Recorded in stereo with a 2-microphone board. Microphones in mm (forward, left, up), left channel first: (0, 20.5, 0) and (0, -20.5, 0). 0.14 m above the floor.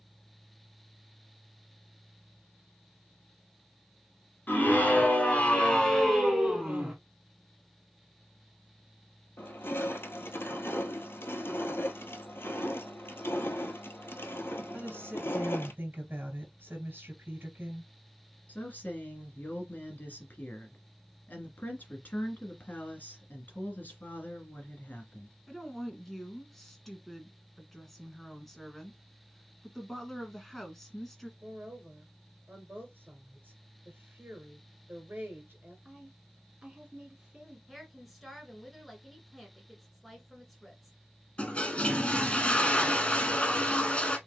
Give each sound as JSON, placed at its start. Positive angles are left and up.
{"t": 4.5, "sound": "a scream", "side_deg": 45, "distance_m": 1.9}
{"t": 9.4, "sound": "crushing", "side_deg": 65, "distance_m": 0.8}
{"t": 14.7, "sound": "a woman speaking", "side_deg": -55, "distance_m": 2.5}
{"t": 18.5, "sound": "a woman speaking", "side_deg": 45, "distance_m": 1.8}
{"t": 25.5, "sound": "a woman speaking", "side_deg": 5, "distance_m": 1.6}
{"t": 31.4, "sound": "a woman speaking", "side_deg": -50, "distance_m": 2.5}
{"t": 35.9, "sound": "a woman speaking", "side_deg": -20, "distance_m": 1.3}
{"t": 37.7, "sound": "a woman speaking", "side_deg": 0, "distance_m": 1.9}
{"t": 41.4, "sound": "a toilet flushing", "side_deg": 25, "distance_m": 0.8}